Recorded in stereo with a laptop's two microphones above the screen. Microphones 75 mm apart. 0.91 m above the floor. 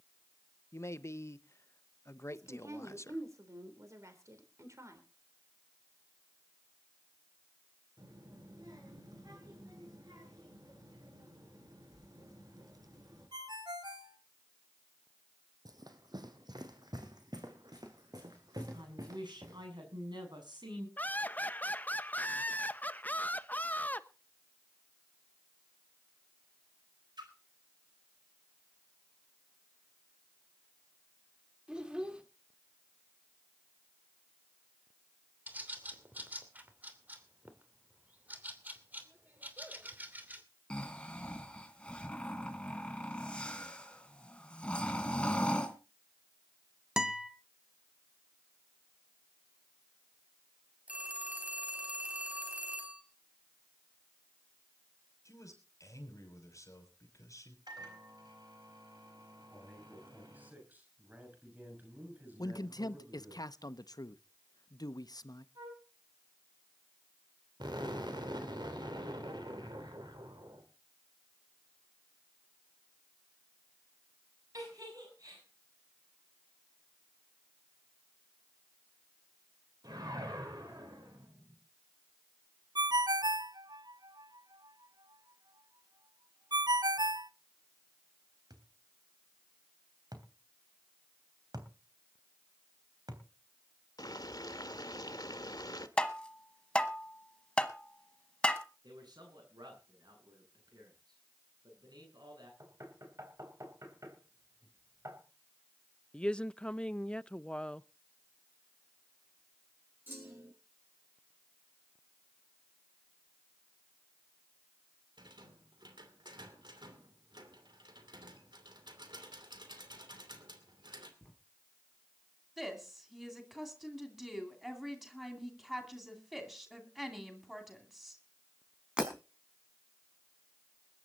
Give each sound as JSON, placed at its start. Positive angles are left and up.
{"t": 0.7, "sound": "a man speaking", "side_deg": 40, "distance_m": 0.6}
{"t": 2.3, "sound": "a woman speaking", "side_deg": -45, "distance_m": 3.5}
{"t": 8.0, "sound": "a child speaking", "side_deg": -55, "distance_m": 8.0}
{"t": 13.3, "sound": "a ringtone", "side_deg": -80, "distance_m": 2.0}
{"t": 15.7, "sound": "running footsteps", "side_deg": -60, "distance_m": 1.7}
{"t": 18.7, "sound": "a woman speaking", "side_deg": -85, "distance_m": 7.0}
{"t": 21.0, "sound": "laughter", "side_deg": 25, "distance_m": 1.1}
{"t": 27.2, "sound": "a splash", "side_deg": -75, "distance_m": 4.5}
{"t": 31.7, "sound": "a child speaking", "side_deg": -10, "distance_m": 1.6}
{"t": 35.5, "sound": "a bird", "side_deg": -25, "distance_m": 3.0}
{"t": 40.7, "sound": "snoring", "side_deg": 15, "distance_m": 2.5}
{"t": 47.0, "sound": "a guitar", "side_deg": -10, "distance_m": 1.5}
{"t": 50.9, "sound": "a phone ringing", "side_deg": -20, "distance_m": 5.0}
{"t": 55.2, "sound": "a man speaking", "side_deg": 45, "distance_m": 6.0}
{"t": 57.7, "sound": "a microwave", "side_deg": -75, "distance_m": 4.0}
{"t": 59.5, "sound": "a man speaking", "side_deg": -25, "distance_m": 6.5}
{"t": 62.4, "sound": "a man speaking", "side_deg": 60, "distance_m": 0.7}
{"t": 65.5, "sound": "a flute", "side_deg": -65, "distance_m": 8.5}
{"t": 67.6, "sound": "an explosion", "side_deg": -80, "distance_m": 3.0}
{"t": 74.5, "sound": "a giggle", "side_deg": -55, "distance_m": 6.5}
{"t": 79.8, "sound": "a whoosh", "side_deg": -65, "distance_m": 3.5}
{"t": 82.8, "sound": "a ringtone", "side_deg": -65, "distance_m": 0.7}
{"t": 88.5, "sound": "a thud", "side_deg": -65, "distance_m": 3.0}
{"t": 94.0, "sound": "boiling", "side_deg": 60, "distance_m": 1.4}
{"t": 96.0, "sound": "tapping", "side_deg": 15, "distance_m": 1.0}
{"t": 98.8, "sound": "a man speaking", "side_deg": -70, "distance_m": 9.0}
{"t": 102.6, "sound": "knocking", "side_deg": -45, "distance_m": 3.5}
{"t": 106.1, "sound": "a woman speaking", "side_deg": 15, "distance_m": 0.5}
{"t": 110.1, "sound": "a clunk", "side_deg": -25, "distance_m": 8.0}
{"t": 115.2, "sound": "a rattle", "side_deg": -80, "distance_m": 3.0}
{"t": 121.2, "sound": "writing", "side_deg": 0, "distance_m": 4.0}
{"t": 122.6, "sound": "a woman speaking", "side_deg": -5, "distance_m": 2.5}
{"t": 129.0, "sound": "breaking glass", "side_deg": -10, "distance_m": 5.0}